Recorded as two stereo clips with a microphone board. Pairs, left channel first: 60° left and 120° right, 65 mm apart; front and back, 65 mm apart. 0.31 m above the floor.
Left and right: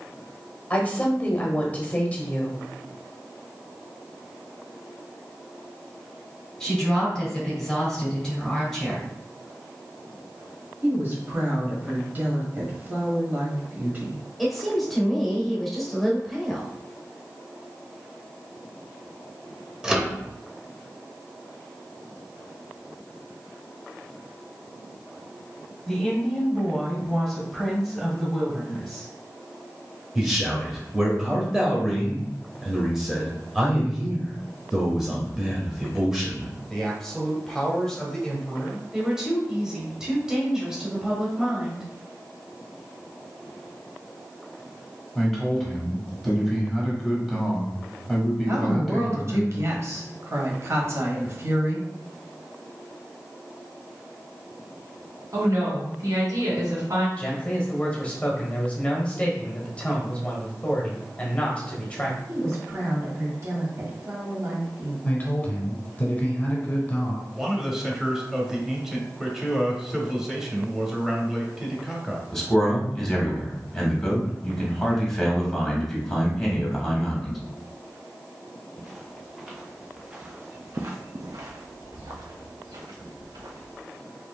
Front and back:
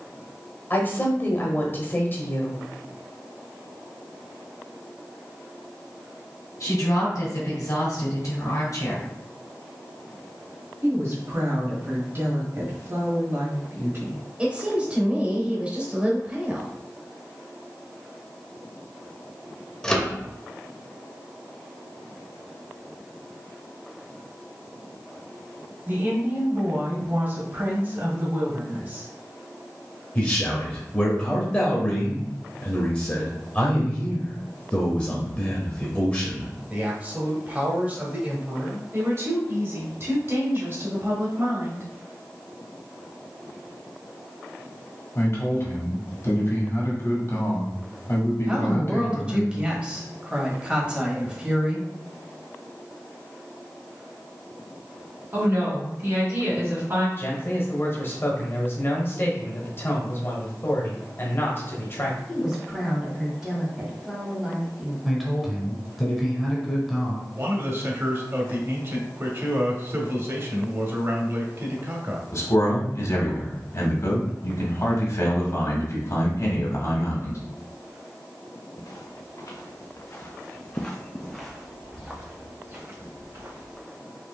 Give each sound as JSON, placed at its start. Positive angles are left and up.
{"t": 0.7, "sound": "a woman speaking", "azimuth_deg": 15, "distance_m": 1.0}
{"t": 6.6, "sound": "a woman speaking", "azimuth_deg": -20, "distance_m": 1.9}
{"t": 10.8, "sound": "a woman speaking", "azimuth_deg": -165, "distance_m": 1.8}
{"t": 14.4, "sound": "a woman speaking", "azimuth_deg": 145, "distance_m": 1.0}
{"t": 19.8, "sound": "a microwave", "azimuth_deg": -60, "distance_m": 0.8}
{"t": 25.9, "sound": "a woman speaking", "azimuth_deg": 150, "distance_m": 1.7}
{"t": 30.1, "sound": "a man speaking", "azimuth_deg": -50, "distance_m": 1.0}
{"t": 36.7, "sound": "a man speaking", "azimuth_deg": 140, "distance_m": 1.3}
{"t": 38.9, "sound": "a woman speaking", "azimuth_deg": 165, "distance_m": 1.2}
{"t": 45.1, "sound": "a man speaking", "azimuth_deg": -30, "distance_m": 1.9}
{"t": 48.5, "sound": "a woman speaking", "azimuth_deg": -115, "distance_m": 1.2}
{"t": 55.3, "sound": "a woman speaking", "azimuth_deg": -135, "distance_m": 2.5}
{"t": 57.2, "sound": "a man speaking", "azimuth_deg": 5, "distance_m": 1.2}
{"t": 62.3, "sound": "a woman speaking", "azimuth_deg": -105, "distance_m": 2.0}
{"t": 65.0, "sound": "a man speaking", "azimuth_deg": 90, "distance_m": 1.2}
{"t": 67.4, "sound": "a man speaking", "azimuth_deg": 160, "distance_m": 1.1}
{"t": 72.3, "sound": "a man speaking", "azimuth_deg": -20, "distance_m": 1.4}
{"t": 78.8, "sound": "footsteps", "azimuth_deg": -25, "distance_m": 1.6}